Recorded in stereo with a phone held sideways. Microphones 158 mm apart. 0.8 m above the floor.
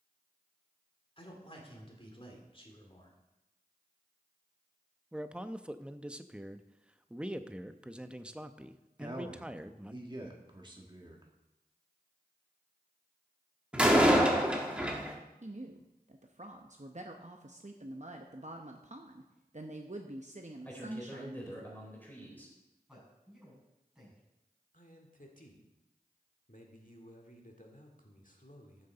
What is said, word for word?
Whereupon the footman disappeared, reappeared presenting Sloppy, and However, retired much. he yet persevered. He knew that the frogs were better off asleep in the mud at the bottom of the pond than they would be sitting in the I turned hither and sunshine. thither among the trees. But you don't think. I am fatigued. Maybe you will read it aloud to me slowly and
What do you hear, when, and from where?
1.2 s a man speaking: 35° left (ahead or behind), 2.5 m
5.1 s a man speaking: 5° right (ahead or behind), 0.6 m
9.0 s a man speaking: 30° right (ahead or behind), 1.8 m
13.7 s a door slam: 5° right (ahead or behind), 1.4 m
15.4 s a woman speaking: 50° right (ahead or behind), 0.7 m
20.6 s a man speaking: 10° left (ahead or behind), 4 m
22.9 s a man speaking: 5° right (ahead or behind), 5.5 m
24.7 s a man speaking: 55° left (ahead or behind), 1.8 m